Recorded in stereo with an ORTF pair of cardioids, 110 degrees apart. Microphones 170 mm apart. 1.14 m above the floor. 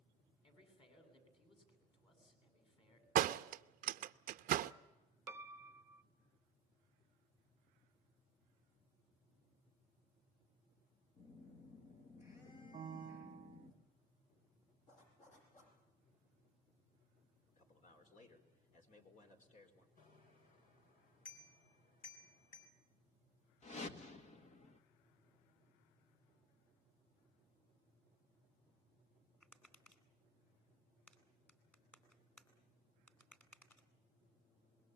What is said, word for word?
Every fair liberty was given to us, every fair... A couple of hours later, as Mabel went upstairs one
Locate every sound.
0.4 s a man speaking: 30° left, 8.5 m
3.1 s a door slam: 60° right, 0.8 m
5.3 s a piano: 15° right, 1.1 m
11.2 s a phone buzzing: 50° left, 9 m
12.7 s a piano: 35° right, 1.1 m
14.9 s a zipper: 45° left, 9.5 m
17.5 s a man speaking: 50° left, 5 m
20.0 s a bicycle bell: 55° left, 4 m
23.6 s a whoosh: 45° left, 1.9 m
29.4 s tapping: 10° left, 3.5 m